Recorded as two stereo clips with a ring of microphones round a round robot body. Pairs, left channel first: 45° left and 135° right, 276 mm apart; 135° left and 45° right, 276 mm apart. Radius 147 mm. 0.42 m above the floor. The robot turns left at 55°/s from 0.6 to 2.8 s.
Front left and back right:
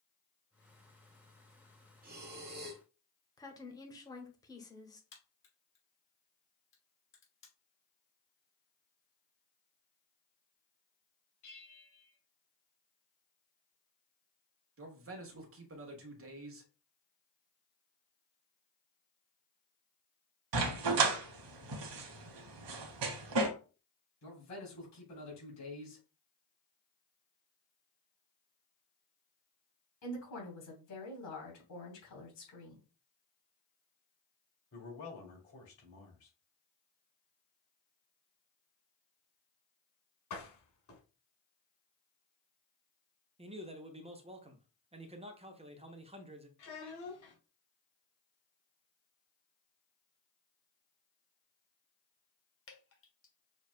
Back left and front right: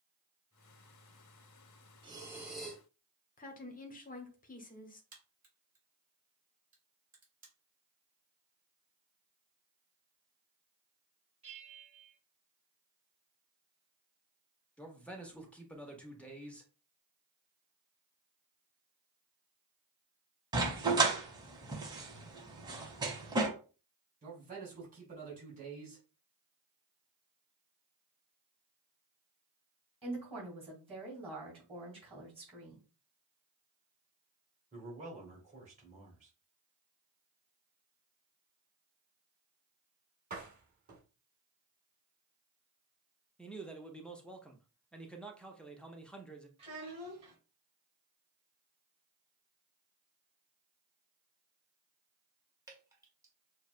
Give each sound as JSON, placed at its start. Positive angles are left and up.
{"t": 2.0, "sound": "breathing", "azimuth_deg": -105, "distance_m": 1.4}
{"t": 3.4, "sound": "a woman speaking", "azimuth_deg": 110, "distance_m": 1.0}
{"t": 5.1, "sound": "a crack", "azimuth_deg": 10, "distance_m": 2.5}
{"t": 11.4, "sound": "a bell", "azimuth_deg": 25, "distance_m": 2.5}
{"t": 14.8, "sound": "a man speaking", "azimuth_deg": -140, "distance_m": 1.2}
{"t": 20.5, "sound": "a dog barking", "azimuth_deg": -120, "distance_m": 0.8}
{"t": 24.2, "sound": "a man speaking", "azimuth_deg": 15, "distance_m": 3.0}
{"t": 30.0, "sound": "a woman speaking", "azimuth_deg": 25, "distance_m": 3.0}
{"t": 34.7, "sound": "a man speaking", "azimuth_deg": 15, "distance_m": 2.5}
{"t": 40.3, "sound": "a door slam", "azimuth_deg": 15, "distance_m": 2.5}
{"t": 43.4, "sound": "a man speaking", "azimuth_deg": -145, "distance_m": 0.8}
{"t": 46.6, "sound": "a child speaking", "azimuth_deg": 25, "distance_m": 2.0}
{"t": 52.7, "sound": "dripping", "azimuth_deg": 30, "distance_m": 1.5}